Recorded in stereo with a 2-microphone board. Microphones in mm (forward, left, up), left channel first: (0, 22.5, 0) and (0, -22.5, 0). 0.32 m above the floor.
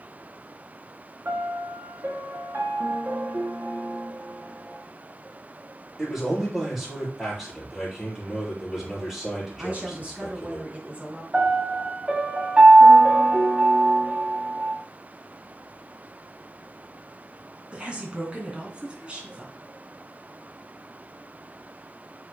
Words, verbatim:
It was only by a sort of accident that I came to know that there was another side to justice. I shall discover whether it was a lot. But has he broken it off with her, she thought?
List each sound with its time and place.
1.2 s a piano: 65° right (ahead or behind), 1.9 m
6.0 s a man speaking: 5° right (ahead or behind), 6.5 m
9.6 s a woman speaking: 35° right (ahead or behind), 3.5 m
11.3 s a piano: 20° right (ahead or behind), 2.5 m
17.7 s a woman speaking: 25° right (ahead or behind), 3 m